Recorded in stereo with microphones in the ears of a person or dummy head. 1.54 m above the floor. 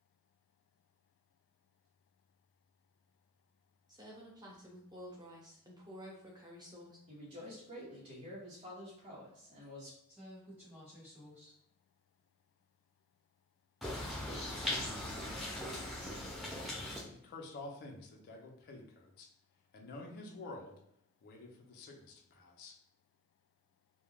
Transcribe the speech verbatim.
Serve on a platter with boiled rice and pour over a curry sauce. He rejoiced greatly to hear of his father's prowess and was served with tomato sauce. He cursed all things that daggled petticoats, and knowing his world, waited for the sickness to pass.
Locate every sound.
3.9 s a woman speaking: 20° right (ahead or behind), 0.7 m
7.1 s a man speaking: 30° right (ahead or behind), 0.9 m
10.1 s a woman speaking: 10° right (ahead or behind), 1.5 m
13.8 s a bird: centre (ahead or behind), 0.6 m
17.1 s a man speaking: 55° left (ahead or behind), 0.7 m